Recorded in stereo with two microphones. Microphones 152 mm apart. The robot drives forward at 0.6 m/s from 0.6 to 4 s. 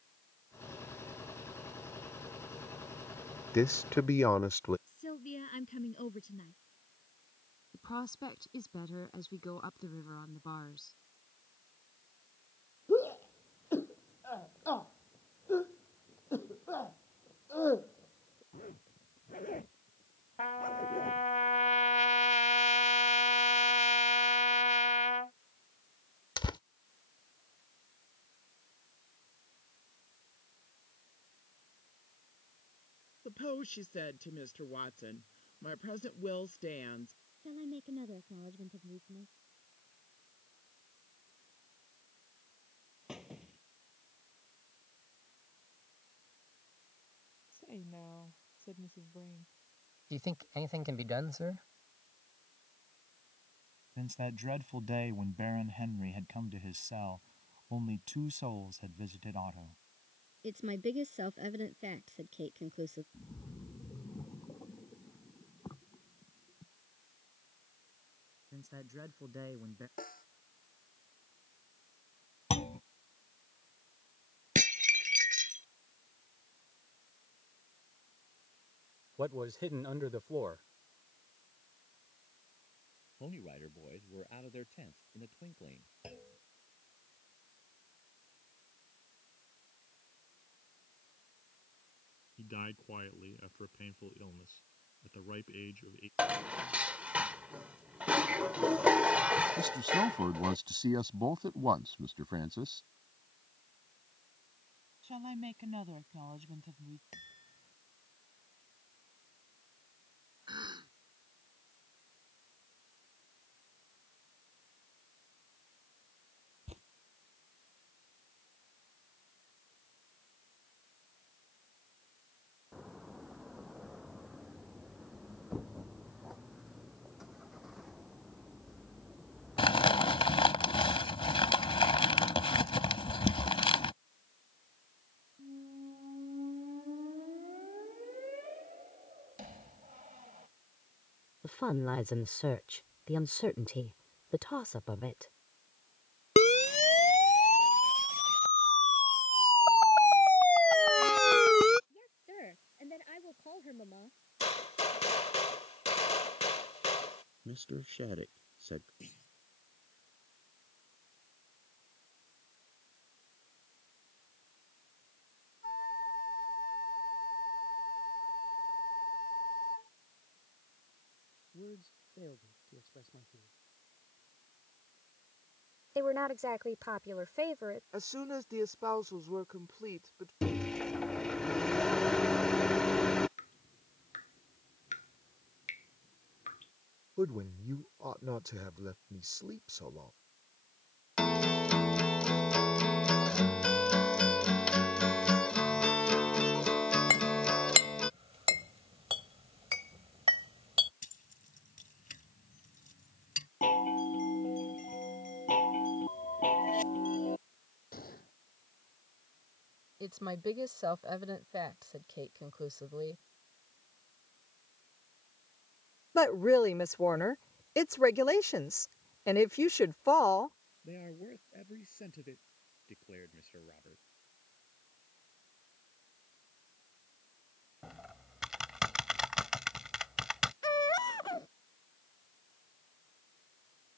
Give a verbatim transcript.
This, to be honest with Sylvia, I'm coming over tonight. The prospect is better as we go up the river on the bars. Suppose she said to Mister Watson, "My present will stands." Shall I make another acknowledgement of weakness? Say no, said Missus Brain. Do you think anything can be done, sir? Since that dreadful day when Baron Henry had come to his cell, only two souls had visited Otto. It's my biggest self-evident fact, said Kate conclusively. Since that dreadful day when Baron... What was hidden under the floor? Pony Rider boys were out of their tents in a twinkling. He died quietly after a painful illness at the ripe age of eight. Mister Snowford wants to see us both at once, Mister Francis. Shall I make another acknowledgement of weakness? The fun lies in the search, the uncertainty, the toss-up of it. Yes, sir, and then I will call her, Mamma. Mister Shattuck, said... Words failed me to express my feelings. They were not exactly popular favorites. As soon as the espousals were complete, but... Goodwin, you ought not to have left me sleep so long. It's my biggest self-evident fact, said Kate conclusively. But really, Miss Warner, it's regulations, and if you should fall... They are worth every cent of it, declared Mister Robert.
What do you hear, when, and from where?
3.5 s a man speaking: 20° left (ahead or behind); by 4.8 s 15° left (ahead or behind)
4.9 s a woman speaking: 60° left (ahead or behind)
7.7 s a woman speaking: 30° left (ahead or behind)
12.9 s a shout: 15° left (ahead or behind)
18.5 s a zipper: 70° left (ahead or behind)
20.4 s a trumpet: 55° left (ahead or behind)
26.4 s tearing paper: 30° left (ahead or behind)
33.2 s a woman speaking: 60° left (ahead or behind)
37.4 s a woman speaking: 50° right (ahead or behind)
43.1 s a squeak: 5° right (ahead or behind)
47.5 s a woman speaking: 15° left (ahead or behind)
50.1 s a man speaking: 25° right (ahead or behind)
54.0 s a man speaking: 60° right (ahead or behind)
60.4 s a woman speaking: 50° right (ahead or behind)
63.1 s a splash: 25° left (ahead or behind)
68.5 s a man speaking: 20° right (ahead or behind)
70.0 s a snare drum: 70° left (ahead or behind)
72.5 s a clunk: 50° left (ahead or behind)
74.5 s dishes clattering: 60° right (ahead or behind)
79.2 s a man speaking: 25° right (ahead or behind)
83.2 s a man speaking: 50° left (ahead or behind)
86.0 s a clunk: 10° right (ahead or behind)
92.4 s a man speaking: 70° left (ahead or behind)
96.2 s dishes clattering: 10° right (ahead or behind)
99.6 s a man speaking: 30° right (ahead or behind)
105.0 s a woman speaking: 50° right (ahead or behind)
107.1 s a chime: 55° left (ahead or behind)
110.5 s a cough: 30° right (ahead or behind)
116.7 s tearing paper: 50° right (ahead or behind)
122.7 s a door slam: 5° right (ahead or behind)
129.6 s crumpling: 35° left (ahead or behind)
135.4 s a squeak: 65° right (ahead or behind)
141.4 s a woman speaking: 10° left (ahead or behind)
146.4 s a siren: 50° left (ahead or behind); by 151.8 s 5° right (ahead or behind)
151.9 s a woman speaking: 55° left (ahead or behind)
154.4 s a gunshot: 45° left (ahead or behind)
157.4 s a man speaking: 45° right (ahead or behind)
159.0 s a clunk: 55° left (ahead or behind)
165.6 s a flute: 75° left (ahead or behind)
171.5 s a man speaking: 80° left
175.9 s a woman speaking: 20° right (ahead or behind)
177.9 s a woman speaking: 20° right (ahead or behind)
180.4 s a microwave: 5° left (ahead or behind)
183.4 s dripping: 55° left (ahead or behind)
187.2 s a man speaking: 25° right (ahead or behind)
191.2 s a guitar: 5° left (ahead or behind)
197.1 s a clink: 40° right (ahead or behind)
201.0 s keys jangling: 70° left (ahead or behind)
203.6 s a chime: 65° left (ahead or behind)
207.9 s a gunshot: 85° left
210.0 s a woman speaking: 30° right (ahead or behind)
216.2 s a woman speaking: 20° left (ahead or behind)
220.8 s a man speaking: 70° left (ahead or behind)
227.8 s typing on a keyboard: 5° right (ahead or behind)
230.6 s a baby crying: 30° left (ahead or behind)